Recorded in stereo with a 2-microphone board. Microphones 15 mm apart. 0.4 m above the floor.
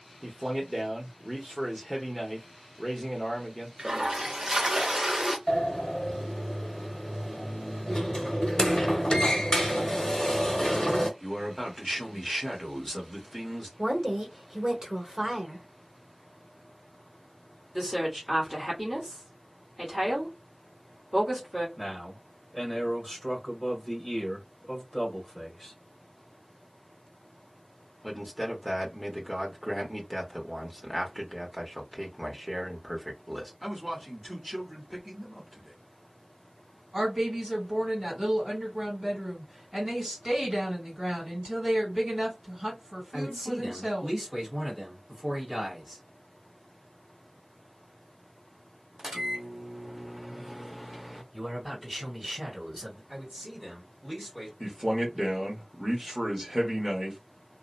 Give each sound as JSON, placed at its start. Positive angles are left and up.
{"t": 0.2, "sound": "a man speaking", "side_deg": 5, "distance_m": 1.0}
{"t": 3.8, "sound": "a toilet flushing", "side_deg": -40, "distance_m": 0.6}
{"t": 5.5, "sound": "a sliding door", "side_deg": 60, "distance_m": 0.8}
{"t": 11.2, "sound": "a man speaking", "side_deg": -20, "distance_m": 1.1}
{"t": 13.8, "sound": "a woman speaking", "side_deg": -40, "distance_m": 1.1}
{"t": 17.8, "sound": "a woman speaking", "side_deg": -20, "distance_m": 1.3}
{"t": 21.8, "sound": "a man speaking", "side_deg": 20, "distance_m": 1.0}
{"t": 28.0, "sound": "a man speaking", "side_deg": 0, "distance_m": 0.9}
{"t": 33.6, "sound": "a man speaking", "side_deg": -20, "distance_m": 1.1}
{"t": 36.9, "sound": "a woman speaking", "side_deg": -35, "distance_m": 2.0}
{"t": 43.1, "sound": "a man speaking", "side_deg": -20, "distance_m": 1.9}
{"t": 49.0, "sound": "a microwave", "side_deg": -35, "distance_m": 0.7}
{"t": 51.3, "sound": "a man speaking", "side_deg": 5, "distance_m": 1.9}
{"t": 53.1, "sound": "a man speaking", "side_deg": -30, "distance_m": 1.4}
{"t": 54.6, "sound": "a man speaking", "side_deg": -25, "distance_m": 0.9}